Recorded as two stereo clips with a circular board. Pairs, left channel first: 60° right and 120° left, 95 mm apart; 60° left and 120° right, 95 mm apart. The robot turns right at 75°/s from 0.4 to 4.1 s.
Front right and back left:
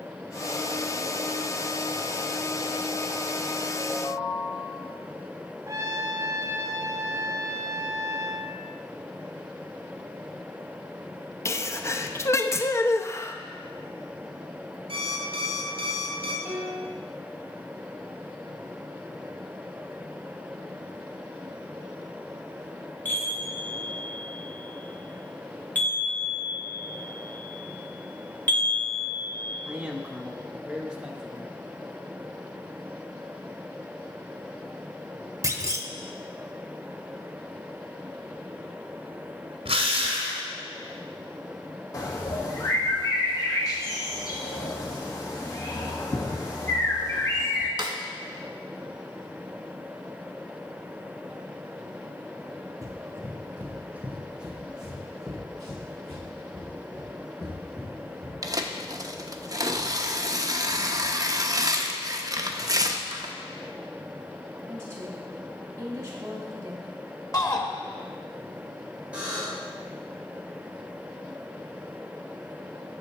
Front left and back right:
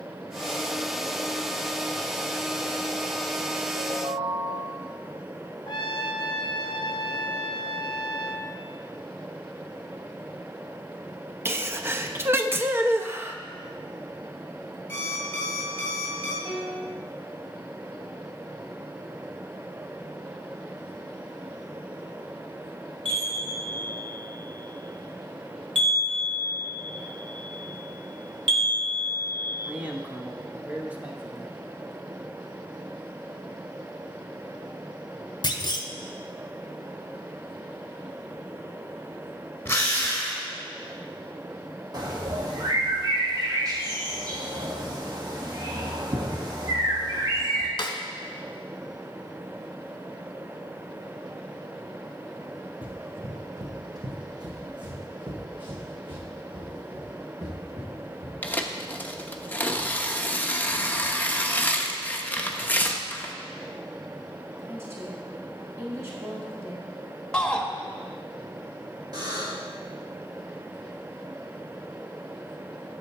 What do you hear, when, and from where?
3.8 s a ringtone: 135° right, 2.0 m; by 4.9 s 110° right, 2.0 m
5.7 s a trumpet: 75° left, 0.7 m
11.4 s a sneeze: 85° right, 0.7 m
14.9 s an alarm clock: 130° left, 1.8 m
16.4 s a piano: 75° right, 3 m
23.1 s a chime: 130° right, 1.8 m
29.6 s a man speaking: 175° right, 0.9 m
35.4 s a clunk: 75° left, 0.6 m
39.6 s a drill: 130° left, 2 m
41.9 s a bird: 95° right, 1.5 m
47.8 s a snare drum: 90° left, 0.9 m
52.8 s running footsteps: 165° left, 1.3 m; by 58.3 s 145° right, 5.5 m
58.4 s tearing paper: 120° left, 0.7 m
64.7 s a woman speaking: straight behind, 2 m
67.3 s a shout: 20° right, 1.3 m
69.1 s a buzzer: 165° right, 3 m